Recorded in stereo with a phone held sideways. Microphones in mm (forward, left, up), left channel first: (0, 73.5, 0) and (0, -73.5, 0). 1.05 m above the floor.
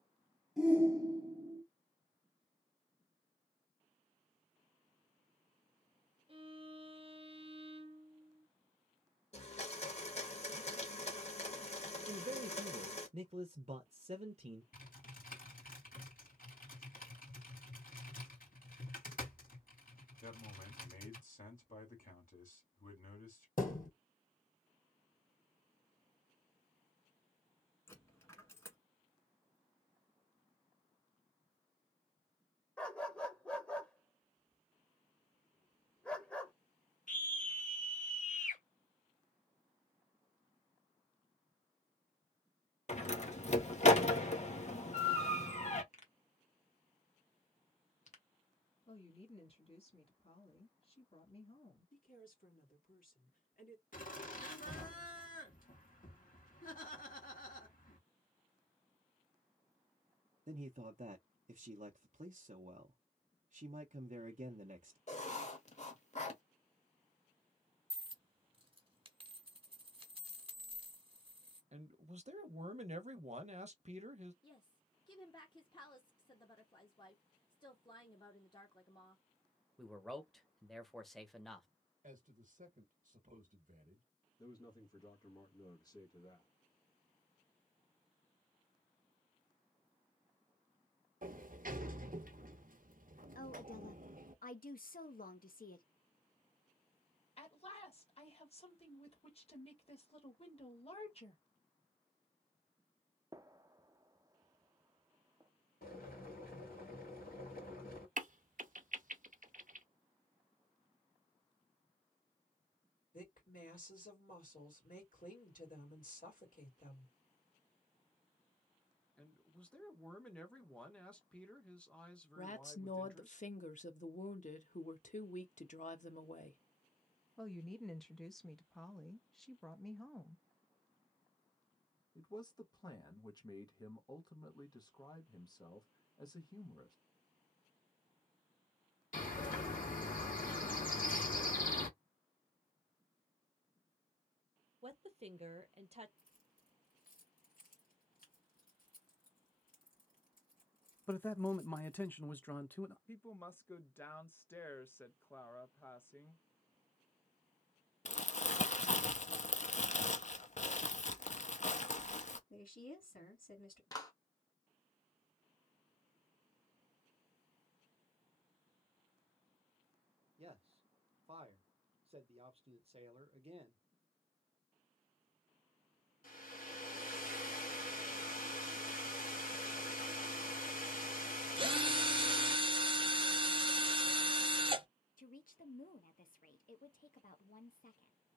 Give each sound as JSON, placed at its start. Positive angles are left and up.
{"t": 0.6, "sound": "a shout", "side_deg": -5, "distance_m": 0.6}
{"t": 6.3, "sound": "a violin", "side_deg": -40, "distance_m": 0.5}
{"t": 9.3, "sound": "a blender", "side_deg": 50, "distance_m": 1.2}
{"t": 12.1, "sound": "a man speaking", "side_deg": -50, "distance_m": 0.6}
{"t": 14.7, "sound": "typing on a keyboard", "side_deg": 70, "distance_m": 2.5}
{"t": 20.2, "sound": "a man speaking", "side_deg": 65, "distance_m": 1.9}
{"t": 23.6, "sound": "a thud", "side_deg": 65, "distance_m": 2.5}
{"t": 27.9, "sound": "a dropped coin", "side_deg": 15, "distance_m": 1.4}
{"t": 32.8, "sound": "a dog barking", "side_deg": 10, "distance_m": 0.9}
{"t": 37.1, "sound": "a scream", "side_deg": 65, "distance_m": 1.4}
{"t": 42.9, "sound": "a door slam", "side_deg": 50, "distance_m": 0.9}
{"t": 45.9, "sound": "a pop", "side_deg": 55, "distance_m": 1.1}
{"t": 48.9, "sound": "a woman speaking", "side_deg": 40, "distance_m": 2.0}
{"t": 51.9, "sound": "a woman speaking", "side_deg": 75, "distance_m": 2.0}
{"t": 53.9, "sound": "laughter", "side_deg": 70, "distance_m": 2.0}
{"t": 60.5, "sound": "a man speaking", "side_deg": -60, "distance_m": 0.6}
{"t": 65.1, "sound": "writing", "side_deg": 50, "distance_m": 1.0}
{"t": 67.9, "sound": "a dropped coin", "side_deg": -40, "distance_m": 1.0}
{"t": 71.7, "sound": "a man speaking", "side_deg": -50, "distance_m": 0.7}
{"t": 74.4, "sound": "a woman speaking", "side_deg": 30, "distance_m": 0.9}
{"t": 79.8, "sound": "a man speaking", "side_deg": 0, "distance_m": 0.9}
{"t": 82.0, "sound": "a man speaking", "side_deg": -60, "distance_m": 1.1}
{"t": 84.4, "sound": "a man speaking", "side_deg": 25, "distance_m": 1.2}
{"t": 91.2, "sound": "a sliding door", "side_deg": -70, "distance_m": 0.6}
{"t": 93.3, "sound": "a woman speaking", "side_deg": 75, "distance_m": 0.7}
{"t": 97.4, "sound": "a man speaking", "side_deg": 45, "distance_m": 1.4}
{"t": 103.3, "sound": "a gunshot", "side_deg": -25, "distance_m": 0.5}
{"t": 105.8, "sound": "boiling", "side_deg": 85, "distance_m": 2.0}
{"t": 108.2, "sound": "a crack", "side_deg": -65, "distance_m": 0.6}
{"t": 113.1, "sound": "a woman speaking", "side_deg": 70, "distance_m": 2.0}
{"t": 119.2, "sound": "a man speaking", "side_deg": 10, "distance_m": 1.2}
{"t": 122.4, "sound": "a woman speaking", "side_deg": 55, "distance_m": 0.8}
{"t": 127.4, "sound": "a woman speaking", "side_deg": 0, "distance_m": 0.7}
{"t": 132.2, "sound": "a man speaking", "side_deg": 30, "distance_m": 1.1}
{"t": 139.1, "sound": "a bird", "side_deg": 70, "distance_m": 1.6}
{"t": 144.8, "sound": "a woman speaking", "side_deg": -45, "distance_m": 0.6}
{"t": 146.2, "sound": "keys jangling", "side_deg": 75, "distance_m": 1.8}
{"t": 151.1, "sound": "a man speaking", "side_deg": 15, "distance_m": 0.5}
{"t": 153.1, "sound": "a woman speaking", "side_deg": 15, "distance_m": 0.6}
{"t": 158.1, "sound": "crumpling", "side_deg": 55, "distance_m": 0.5}
{"t": 162.5, "sound": "a woman speaking", "side_deg": 70, "distance_m": 2.5}
{"t": 163.9, "sound": "a clap", "side_deg": 25, "distance_m": 1.2}
{"t": 170.4, "sound": "a man speaking", "side_deg": -45, "distance_m": 0.9}
{"t": 176.2, "sound": "a hair dryer", "side_deg": 70, "distance_m": 1.2}
{"t": 181.6, "sound": "a drill", "side_deg": -35, "distance_m": 0.6}
{"t": 185.2, "sound": "a woman speaking", "side_deg": 70, "distance_m": 0.9}